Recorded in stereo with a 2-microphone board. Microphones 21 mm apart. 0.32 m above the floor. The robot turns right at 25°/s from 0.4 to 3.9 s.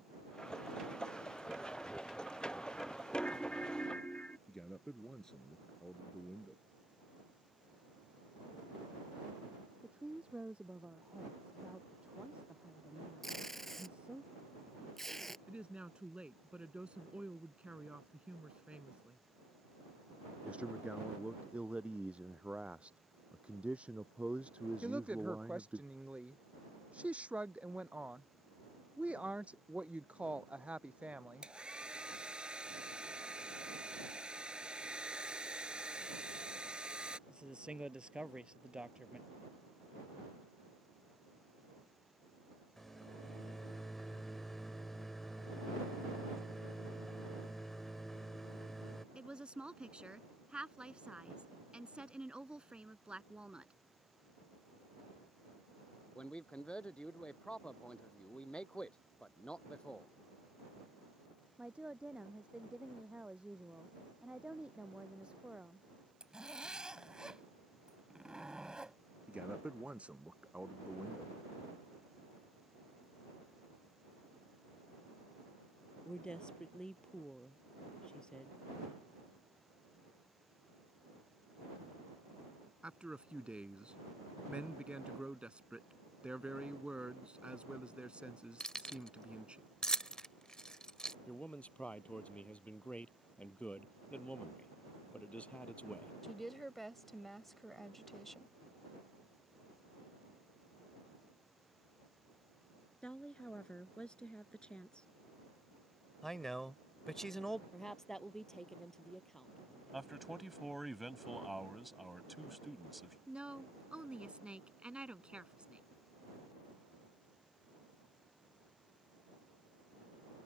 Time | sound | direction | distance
3.1 | a ringtone | 85° left | ?
4.5 | a man speaking | 30° left (ahead or behind) | ?
9.8 | a woman speaking | 65° right (ahead or behind) | ?
13.2 | tape being pulled | 15° left (ahead or behind) | ?
15.5 | a woman speaking | 65° right (ahead or behind) | ?
20.4 | a man speaking | 70° right (ahead or behind) | ?
24.8 | a woman speaking | 80° right | ?
31.4 | a hair dryer | 45° right (ahead or behind) | ?
37.3 | a man speaking | 50° right (ahead or behind) | ?
42.8 | a microwave | 10° left (ahead or behind) | ?
49.1 | a woman speaking | 50° right (ahead or behind) | ?
56.1 | a man speaking | 50° left (ahead or behind) | ?
61.6 | a woman speaking | 55° right (ahead or behind) | ?
66.2 | a zipper | 40° right (ahead or behind) | ?
69.3 | a man speaking | 75° right (ahead or behind) | ?
76.0 | a woman speaking | 45° left (ahead or behind) | ?
82.8 | a man speaking | 55° right (ahead or behind) | ?
88.6 | keys jangling | 35° left (ahead or behind) | ?
91.3 | a man speaking | 80° left | ?
96.2 | a woman speaking | 10° left (ahead or behind) | ?
103.0 | a woman speaking | 50° left (ahead or behind) | ?
106.2 | a man speaking | 20° left (ahead or behind) | ?
107.7 | a woman speaking | 25° left (ahead or behind) | ?
109.9 | a man speaking | 5° right (ahead or behind) | ?
113.3 | a woman speaking | 55° right (ahead or behind) | ?